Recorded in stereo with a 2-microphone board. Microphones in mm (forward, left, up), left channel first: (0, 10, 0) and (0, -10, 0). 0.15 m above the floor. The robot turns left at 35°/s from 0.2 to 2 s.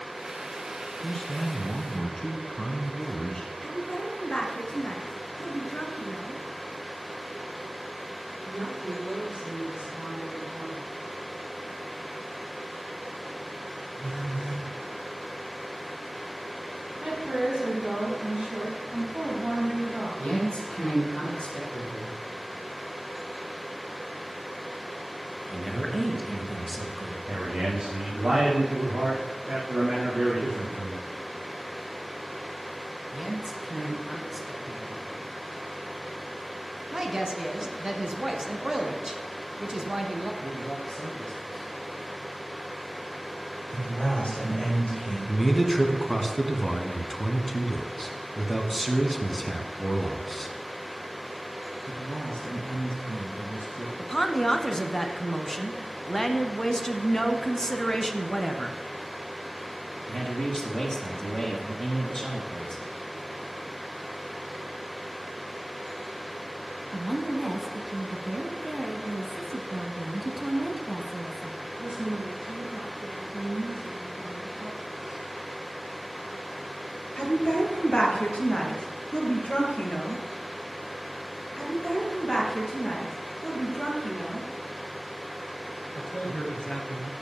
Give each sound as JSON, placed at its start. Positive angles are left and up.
{"t": 1.0, "sound": "a man speaking", "azimuth_deg": 110, "distance_m": 1.2}
{"t": 3.6, "sound": "a woman speaking", "side_deg": 50, "distance_m": 2.5}
{"t": 8.4, "sound": "a woman speaking", "side_deg": -80, "distance_m": 6.5}
{"t": 14.0, "sound": "a phone buzzing", "side_deg": -80, "distance_m": 7.5}
{"t": 17.0, "sound": "a woman speaking", "side_deg": -55, "distance_m": 5.0}
{"t": 20.2, "sound": "a man speaking", "side_deg": 75, "distance_m": 5.5}
{"t": 25.5, "sound": "a woman speaking", "side_deg": 10, "distance_m": 2.0}
{"t": 27.3, "sound": "a man speaking", "side_deg": -75, "distance_m": 6.0}
{"t": 33.1, "sound": "a man speaking", "side_deg": -15, "distance_m": 2.5}
{"t": 36.9, "sound": "a woman speaking", "side_deg": -30, "distance_m": 1.4}
{"t": 40.4, "sound": "a man speaking", "side_deg": 45, "distance_m": 1.8}
{"t": 43.7, "sound": "a man speaking", "side_deg": 80, "distance_m": 7.0}
{"t": 45.3, "sound": "a man speaking", "side_deg": 15, "distance_m": 1.3}
{"t": 51.9, "sound": "a man speaking", "side_deg": 55, "distance_m": 1.8}
{"t": 54.0, "sound": "a woman speaking", "side_deg": 25, "distance_m": 1.1}
{"t": 60.1, "sound": "a man speaking", "side_deg": 35, "distance_m": 2.5}
{"t": 66.9, "sound": "a woman speaking", "side_deg": -20, "distance_m": 1.3}
{"t": 71.8, "sound": "a woman speaking", "side_deg": -40, "distance_m": 1.9}
{"t": 77.2, "sound": "a woman speaking", "side_deg": 65, "distance_m": 2.5}
{"t": 81.6, "sound": "a woman speaking", "side_deg": 30, "distance_m": 3.0}
{"t": 86.0, "sound": "a man speaking", "side_deg": 55, "distance_m": 2.5}